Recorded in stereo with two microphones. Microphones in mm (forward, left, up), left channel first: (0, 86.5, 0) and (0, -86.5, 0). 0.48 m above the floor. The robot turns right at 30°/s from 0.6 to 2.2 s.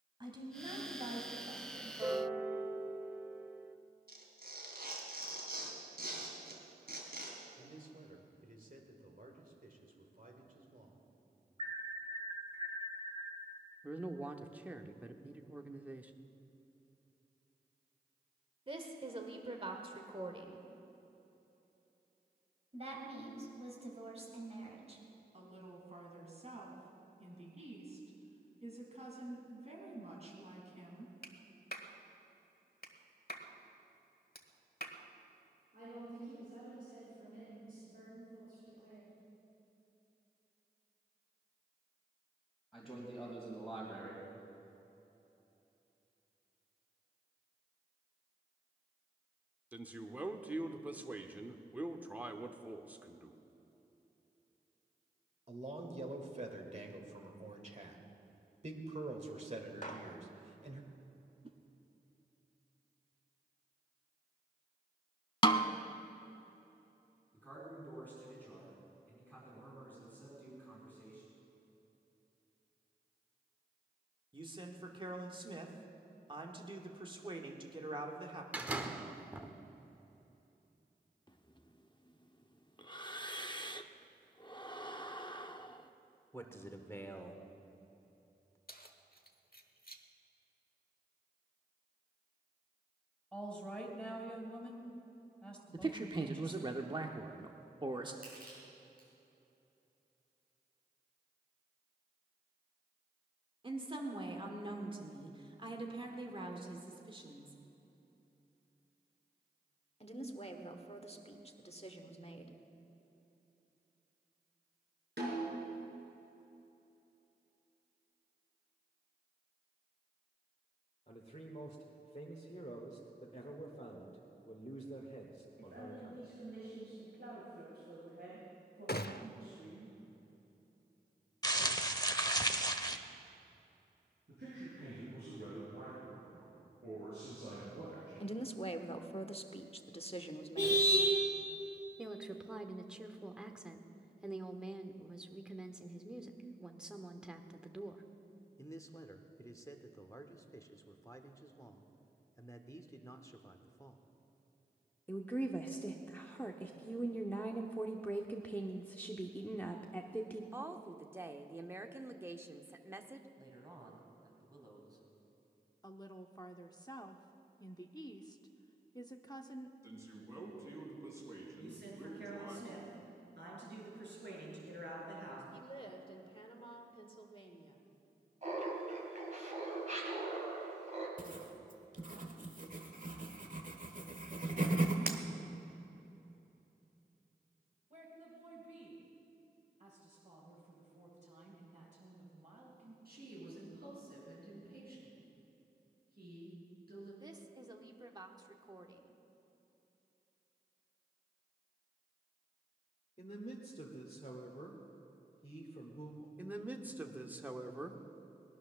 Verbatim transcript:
I do not advise the question. In this letter, it is said that the largest fishes were five inches long. There is no want of charity, but it needed organization. This is a LibriVox recording. That means was divorce and marriage. A little farther south, in the east, is a cousin very much like him. I don't think he was ever said for a minute Missus Burton folks were quiet. I joined the others in the library. Since you won't yield to persuasion, we'll try what force can do. A long yellow feather dangled from her orange hat. Big pearls were set in her ears, and her... The guardroom door stood ajar, and he caught the murmurs of subdued conversation. You sent for Carolyn Smith. I'm to do the persuading to get her out of the house. What does it avail? All's right now, young woman? Asked the, the picture painted was a rather black one, or... In some way unknown to me, I had apparently roused his suspicions. And in this way, without further speech, the decision was made. And the three most famous heroes that ever were found will lose their heads on her account. These conditions, cloud floats overhead for the The picture painting was a rather black one, or since I have left. And in this way, without further speech, the decision was made. Felix replied in a cheerful accent, and the old man was recommencing his music when someone tapped at the door. In this letter, it is said that the largest fishes were five inches long, and that these did not survive the fall. It would grieve us to the heart if you and your nine and forty brave companions should be eaten up at fifty. All through the day, the American legation sent message. Later on, at the Willows. A little farther south, in the east, is a cousin. Since you won't yield to persuasion, you sent for Carolyn Smith. I'm to do the persuading to get her out of the house. He lived in Panama, Pennsylvania. Where can the boy be? Asked his father for the fourth time in that tone of mild contempt. She was impulsive and impatient. He delivered. This is a LibriVox recording. In the midst of this, however, he from whom. In the midst of this, however,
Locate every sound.
0.2 s a woman speaking: 155° right, 2.5 m; by 2.0 s 110° right, 2.5 m
2.0 s a piano: 15° right (ahead or behind), 0.9 m; by 3.8 s 10° right (ahead or behind), 0.9 m
4.1 s tearing paper: 60° right (ahead or behind), 3 m
7.6 s a man speaking: 50° right (ahead or behind), 2 m
11.6 s an alarm: 35° right (ahead or behind), 3 m
13.8 s a man speaking: 10° right (ahead or behind), 0.8 m
18.7 s a woman speaking: 30° right (ahead or behind), 1.3 m
22.7 s a woman speaking: 40° right (ahead or behind), 3.5 m
25.3 s a woman speaking: 40° right (ahead or behind), 4 m
31.2 s a clap: 60° left (ahead or behind), 1.3 m
35.7 s a woman speaking: 55° right (ahead or behind), 6 m
42.7 s a man speaking: centre (ahead or behind), 2.5 m
49.7 s a man speaking: 10° right (ahead or behind), 1.0 m
55.5 s a man speaking: 40° right (ahead or behind), 1.8 m
59.8 s a gunshot: 45° left (ahead or behind), 1.2 m
61.4 s a whoosh: 35° right (ahead or behind), 1.4 m
65.4 s a snare drum: 30° left (ahead or behind), 0.8 m
67.3 s a man speaking: 10° right (ahead or behind), 5 m
74.3 s a man speaking: 30° right (ahead or behind), 1.4 m
78.5 s a door slam: 10° right (ahead or behind), 1.0 m
81.3 s breathing: 25° left (ahead or behind), 0.6 m
86.3 s a man speaking: 15° left (ahead or behind), 1.4 m
88.7 s keys jangling: 60° left (ahead or behind), 1.1 m
93.3 s a woman speaking: 5° left (ahead or behind), 2 m
95.7 s a man speaking: 25° right (ahead or behind), 0.7 m
98.2 s crushing: 60° right (ahead or behind), 6 m
103.6 s a woman speaking: 30° right (ahead or behind), 1.6 m
110.0 s a woman speaking: 35° left (ahead or behind), 1.3 m
115.2 s a snare drum: 75° right (ahead or behind), 5 m
121.1 s a man speaking: 40° left (ahead or behind), 1.5 m
125.6 s a woman speaking: 70° right (ahead or behind), 3 m
128.9 s a gunshot: 65° left (ahead or behind), 0.6 m
131.4 s crumpling: 20° left (ahead or behind), 0.8 m
134.3 s a man speaking: 75° right (ahead or behind), 6 m
138.2 s a woman speaking: 35° left (ahead or behind), 0.9 m
140.6 s a car horn: 85° right, 4.5 m
142.0 s a woman speaking: 5° right (ahead or behind), 1.1 m
148.6 s a man speaking: 20° left (ahead or behind), 1.1 m
155.1 s a woman speaking: 10° left (ahead or behind), 0.9 m
160.5 s a woman speaking: 15° right (ahead or behind), 0.9 m
163.4 s a man speaking: 20° right (ahead or behind), 3 m
165.8 s a woman speaking: 20° left (ahead or behind), 0.7 m
169.8 s a man speaking: 15° right (ahead or behind), 4 m
171.6 s a man speaking: 80° right, 6 m
175.5 s a woman speaking: 30° left (ahead or behind), 1.7 m
178.4 s laughter: 45° right (ahead or behind), 4 m
181.2 s writing: 50° right (ahead or behind), 1.4 m
185.1 s breaking glass: 60° right (ahead or behind), 1.1 m
187.9 s a woman speaking: 45° right (ahead or behind), 3 m
193.1 s a woman speaking: 60° right (ahead or behind), 6.5 m
197.2 s a woman speaking: 25° right (ahead or behind), 1.1 m
203.2 s a man speaking: 40° left (ahead or behind), 1.4 m
206.4 s a man speaking: 10° right (ahead or behind), 1.1 m